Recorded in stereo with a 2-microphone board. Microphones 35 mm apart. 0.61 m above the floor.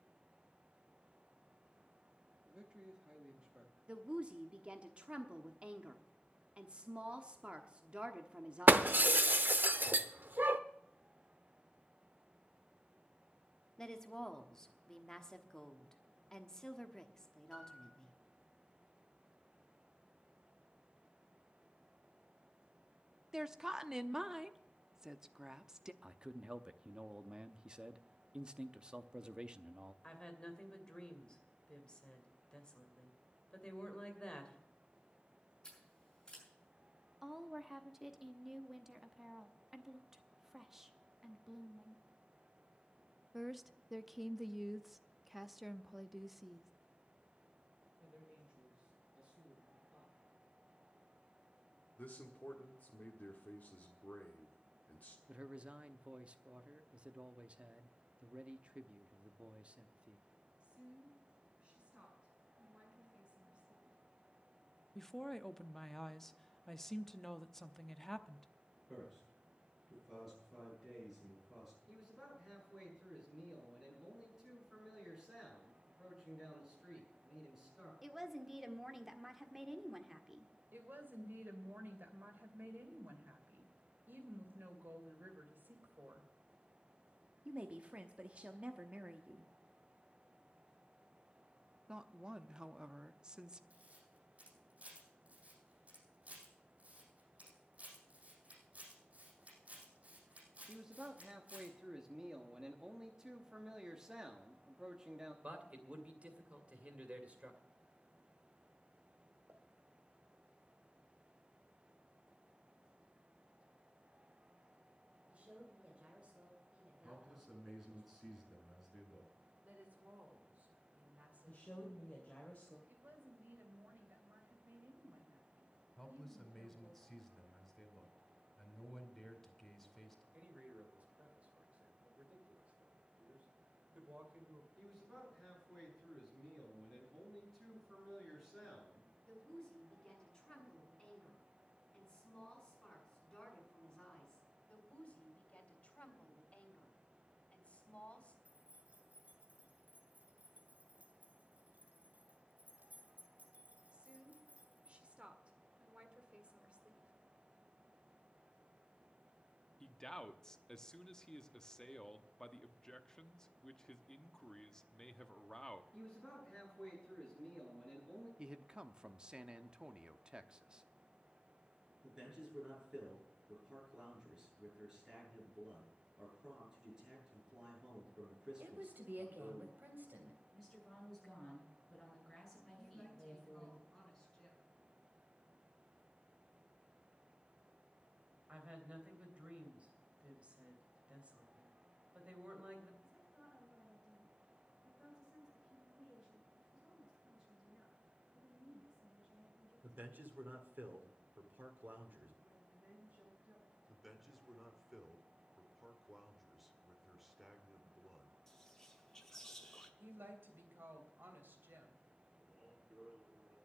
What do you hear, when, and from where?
2.5 s a man speaking: 30° right (ahead or behind), 1.3 m
3.9 s a woman speaking: 35° right (ahead or behind), 1.0 m
8.7 s breaking glass: 60° right (ahead or behind), 0.7 m
13.8 s a woman speaking: 15° left (ahead or behind), 1.2 m
17.5 s a piano: 5° left (ahead or behind), 8 m
23.3 s a woman speaking: 15° right (ahead or behind), 0.7 m
26.0 s a man speaking: 25° right (ahead or behind), 0.6 m
30.0 s a woman speaking: 25° left (ahead or behind), 2.5 m
35.6 s scissors: 20° left (ahead or behind), 6 m
37.2 s a woman speaking: 10° right (ahead or behind), 1.0 m
43.3 s a woman speaking: 5° right (ahead or behind), 0.5 m
48.0 s a man speaking: 25° right (ahead or behind), 6.5 m
52.0 s a man speaking: 45° left (ahead or behind), 1.4 m
55.3 s a man speaking: 35° right (ahead or behind), 0.7 m
60.6 s a woman speaking: 30° right (ahead or behind), 7 m
65.0 s a woman speaking: 10° left (ahead or behind), 0.6 m
68.9 s a man speaking: 5° right (ahead or behind), 8 m
71.9 s a man speaking: 15° right (ahead or behind), 7 m
78.0 s a woman speaking: 10° right (ahead or behind), 1.3 m
80.7 s a woman speaking: 65° right (ahead or behind), 3 m
87.5 s a woman speaking: 35° right (ahead or behind), 0.8 m
91.9 s a woman speaking: 25° right (ahead or behind), 0.6 m
93.7 s a camera shutter: 40° right (ahead or behind), 5.5 m
100.7 s a man speaking: 20° right (ahead or behind), 1.2 m
105.4 s a man speaking: 35° right (ahead or behind), 2 m
109.5 s a pop: 70° right (ahead or behind), 1.5 m
115.3 s a woman speaking: 35° right (ahead or behind), 3 m
117.0 s a man speaking: 10° right (ahead or behind), 6 m
119.6 s a woman speaking: 50° right (ahead or behind), 2.5 m
121.5 s a woman speaking: 30° left (ahead or behind), 3 m
122.9 s a woman speaking: 70° right (ahead or behind), 3.5 m
126.0 s a man speaking: 10° left (ahead or behind), 2.5 m
130.3 s a man speaking: 40° right (ahead or behind), 2.5 m
134.8 s a man speaking: 5° right (ahead or behind), 7 m
139.3 s a woman speaking: 15° left (ahead or behind), 7.5 m
144.7 s a woman speaking: 40° left (ahead or behind), 3 m
148.4 s keys jangling: 50° right (ahead or behind), 2 m
153.9 s a woman speaking: 35° right (ahead or behind), 1.7 m
159.8 s a man speaking: 15° left (ahead or behind), 0.8 m
165.9 s a man speaking: 10° left (ahead or behind), 8 m
168.4 s a man speaking: 25° right (ahead or behind), 0.7 m
172.0 s a man speaking: 20° right (ahead or behind), 8 m
178.6 s a woman speaking: 65° right (ahead or behind), 3 m
180.5 s a woman speaking: centre (ahead or behind), 7.5 m
182.8 s a woman speaking: 10° left (ahead or behind), 6 m
188.5 s a woman speaking: 35° right (ahead or behind), 3 m
193.0 s a woman speaking: 15° right (ahead or behind), 9 m
199.8 s a man speaking: 60° right (ahead or behind), 1.9 m
202.4 s a woman speaking: 40° right (ahead or behind), 5 m
203.9 s a man speaking: 5° right (ahead or behind), 2.0 m
208.5 s whispering: 15° left (ahead or behind), 1.1 m
210.0 s a woman speaking: 75° right (ahead or behind), 3 m
212.4 s a man speaking: 15° right (ahead or behind), 9 m